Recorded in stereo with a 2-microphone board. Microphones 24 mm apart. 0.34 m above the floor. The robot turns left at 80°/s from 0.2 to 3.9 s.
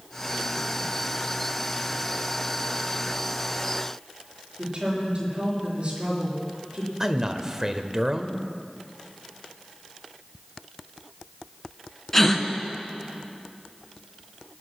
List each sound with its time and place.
4.6 s a woman speaking: 40° right (ahead or behind), 6 m
7.0 s a man speaking: 20° right (ahead or behind), 1.0 m
12.1 s a gasp: 15° left (ahead or behind), 1.6 m